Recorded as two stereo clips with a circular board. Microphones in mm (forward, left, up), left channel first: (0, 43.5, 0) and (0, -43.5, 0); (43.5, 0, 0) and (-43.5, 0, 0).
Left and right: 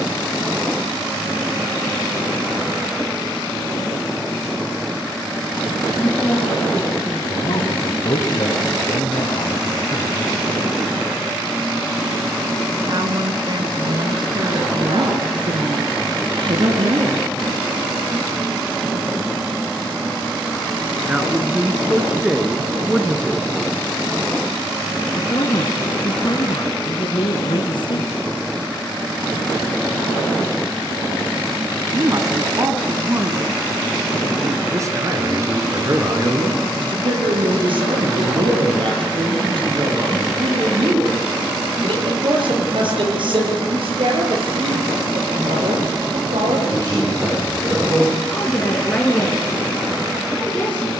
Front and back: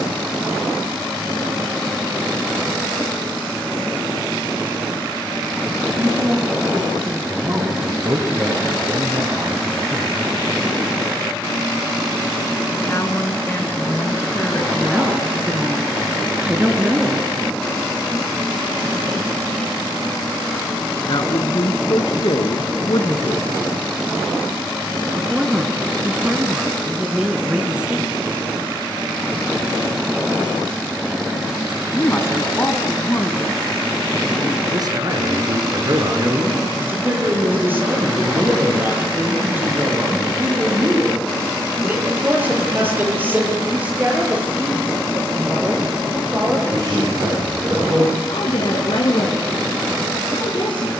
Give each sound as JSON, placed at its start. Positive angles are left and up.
{"t": 6.0, "sound": "a woman speaking", "azimuth_deg": 145, "distance_m": 1.7}
{"t": 7.3, "sound": "a man speaking", "azimuth_deg": 125, "distance_m": 6.0}
{"t": 12.9, "sound": "a woman speaking", "azimuth_deg": -60, "distance_m": 2.5}
{"t": 14.7, "sound": "a woman speaking", "azimuth_deg": -105, "distance_m": 2.5}
{"t": 21.1, "sound": "a man speaking", "azimuth_deg": -15, "distance_m": 2.0}
{"t": 25.1, "sound": "a woman speaking", "azimuth_deg": 100, "distance_m": 2.0}
{"t": 31.9, "sound": "a woman speaking", "azimuth_deg": -55, "distance_m": 1.6}
{"t": 34.7, "sound": "a man speaking", "azimuth_deg": -140, "distance_m": 3.5}
{"t": 36.8, "sound": "a man speaking", "azimuth_deg": -115, "distance_m": 6.5}
{"t": 41.8, "sound": "a man speaking", "azimuth_deg": -110, "distance_m": 6.0}
{"t": 43.6, "sound": "a woman speaking", "azimuth_deg": -110, "distance_m": 6.0}
{"t": 46.7, "sound": "a man speaking", "azimuth_deg": -130, "distance_m": 9.5}
{"t": 48.3, "sound": "a woman speaking", "azimuth_deg": 15, "distance_m": 2.5}